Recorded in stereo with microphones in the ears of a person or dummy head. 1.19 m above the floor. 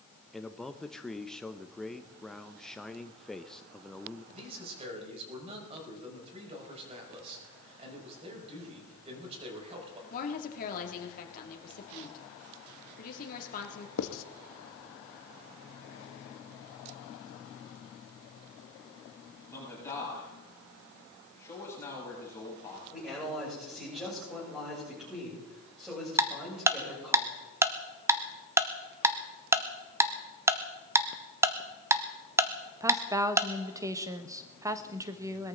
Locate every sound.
0.3 s a man speaking: centre (ahead or behind), 0.6 m
4.3 s a man speaking: 30° right (ahead or behind), 5 m
10.1 s a woman speaking: 50° left (ahead or behind), 2.5 m
14.0 s writing: 80° left, 1.0 m
19.5 s a man speaking: 20° left (ahead or behind), 7.5 m
22.9 s a man speaking: centre (ahead or behind), 7 m
26.2 s ticking: 20° right (ahead or behind), 0.7 m
32.8 s a woman speaking: 20° right (ahead or behind), 1.2 m